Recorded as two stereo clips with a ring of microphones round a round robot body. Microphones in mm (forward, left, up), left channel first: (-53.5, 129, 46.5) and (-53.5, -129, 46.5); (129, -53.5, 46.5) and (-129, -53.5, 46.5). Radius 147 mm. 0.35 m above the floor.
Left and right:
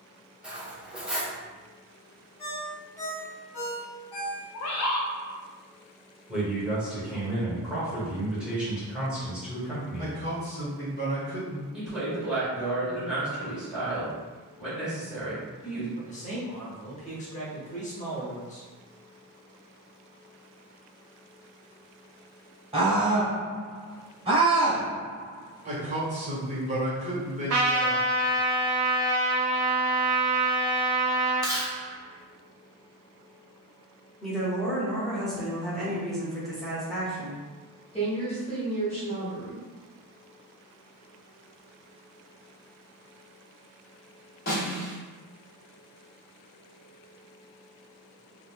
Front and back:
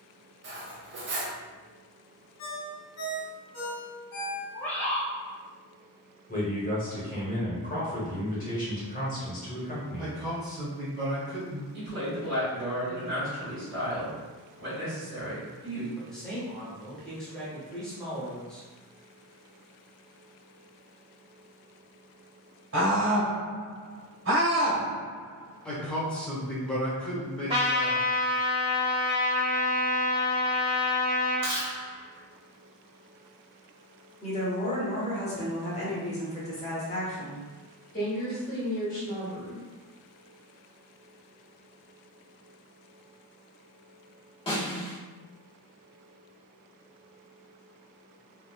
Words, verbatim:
Lady Augusta came in and proffered the invitation to Constance to accompany her. I called simply, but I couldn't. He played the blackguard in a masterly style. When necessary, using the same envelope, he extracted three smaller ones. Ah! Ah! I called something, but I couldn't make it out. Neither Laura nor her husband will have any reason for dissatisfaction. Dangerously near Chernobyl.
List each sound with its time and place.
0.4 s cutlery clinking: 175° right, 0.7 m
2.4 s a ringtone: 5° left, 1.3 m
4.5 s a bird: 85° left, 0.5 m
6.3 s a man speaking: 5° right, 1.1 m
10.0 s a man speaking: 115° left, 1.2 m
11.7 s a woman speaking: 175° right, 1.8 m
16.0 s a man speaking: 85° left, 0.9 m
22.7 s a scream: 155° right, 1.7 m
25.6 s a man speaking: 80° right, 1.0 m
27.5 s a trumpet: 110° right, 1.0 m
31.4 s chewing: 165° right, 1.3 m
34.2 s a woman speaking: 5° left, 0.9 m
37.9 s a woman speaking: 35° left, 1.7 m
44.5 s a snare drum: 60° left, 1.3 m